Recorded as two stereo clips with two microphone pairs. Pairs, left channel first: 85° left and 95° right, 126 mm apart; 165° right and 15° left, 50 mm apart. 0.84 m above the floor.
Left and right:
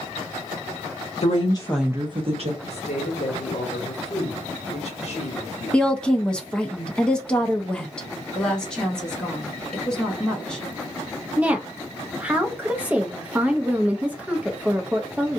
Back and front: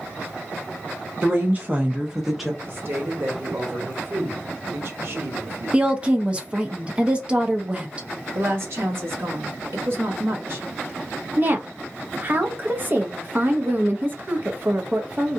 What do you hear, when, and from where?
1.2 s a woman speaking: 75° left, 1.0 m; by 2.5 s 70° right, 1.3 m
2.6 s a woman speaking: 50° left, 1.4 m
5.7 s a woman speaking: 15° left, 0.6 m
8.3 s a woman speaking: straight ahead, 1.5 m
11.4 s a woman speaking: 20° right, 0.7 m